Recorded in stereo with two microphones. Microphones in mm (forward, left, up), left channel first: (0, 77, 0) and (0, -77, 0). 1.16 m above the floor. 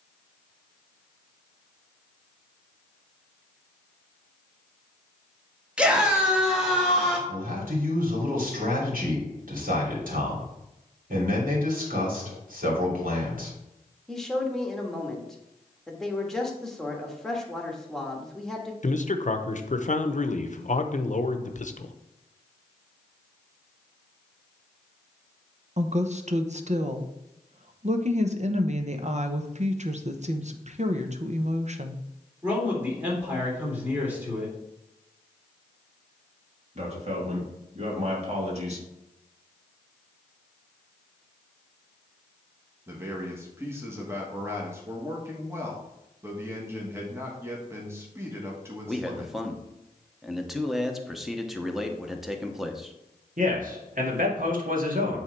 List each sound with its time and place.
5.8 s a scream: 5° right (ahead or behind), 1.7 m
7.3 s a man speaking: 65° right (ahead or behind), 2.5 m
14.1 s a man speaking: 5° left (ahead or behind), 1.4 m
18.8 s a man speaking: 55° left (ahead or behind), 0.8 m
25.8 s a woman speaking: 50° right (ahead or behind), 0.8 m
32.4 s a man speaking: 10° right (ahead or behind), 3.5 m
36.8 s a man speaking: 45° right (ahead or behind), 2.5 m
42.9 s a man speaking: 15° right (ahead or behind), 1.4 m
48.9 s a man speaking: centre (ahead or behind), 1.0 m
53.4 s a man speaking: 60° right (ahead or behind), 1.9 m